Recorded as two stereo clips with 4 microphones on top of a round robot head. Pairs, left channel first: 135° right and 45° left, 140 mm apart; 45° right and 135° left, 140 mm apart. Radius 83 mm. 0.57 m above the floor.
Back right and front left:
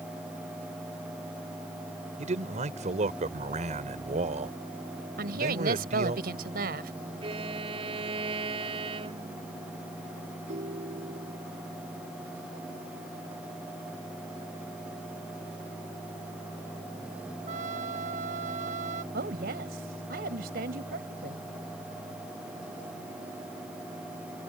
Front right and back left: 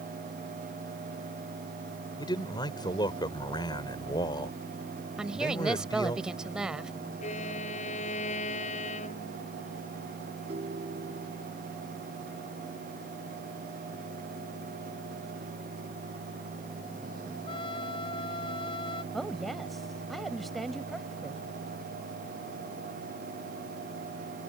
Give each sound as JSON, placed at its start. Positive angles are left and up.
{"t": 2.2, "sound": "a man speaking", "azimuth_deg": 15}
{"t": 5.2, "sound": "a woman speaking", "azimuth_deg": 50}
{"t": 7.2, "sound": "a violin", "azimuth_deg": -5}
{"t": 10.5, "sound": "a ringtone", "azimuth_deg": 85}
{"t": 17.5, "sound": "a trumpet", "azimuth_deg": 10}
{"t": 19.1, "sound": "a woman speaking", "azimuth_deg": 40}